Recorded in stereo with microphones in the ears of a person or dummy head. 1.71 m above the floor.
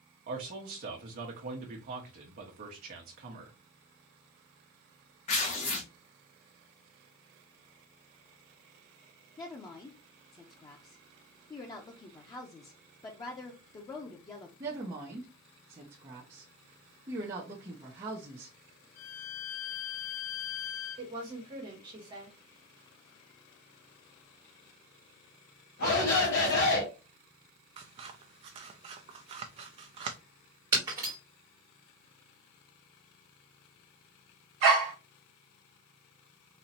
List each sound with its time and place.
0.3 s a man speaking: 45° right (ahead or behind), 1.2 m
5.3 s tearing paper: 35° left (ahead or behind), 0.7 m
9.4 s a woman speaking: 15° left (ahead or behind), 0.6 m
14.6 s a woman speaking: 15° right (ahead or behind), 0.7 m
18.9 s a violin: 60° left (ahead or behind), 2 m
21.0 s a woman speaking: 25° right (ahead or behind), 1.7 m
25.8 s a shout: 65° left (ahead or behind), 3 m
27.8 s scissors: 35° right (ahead or behind), 0.6 m
30.7 s breaking glass: 15° right (ahead or behind), 2 m
34.6 s a dog barking: 40° right (ahead or behind), 1.6 m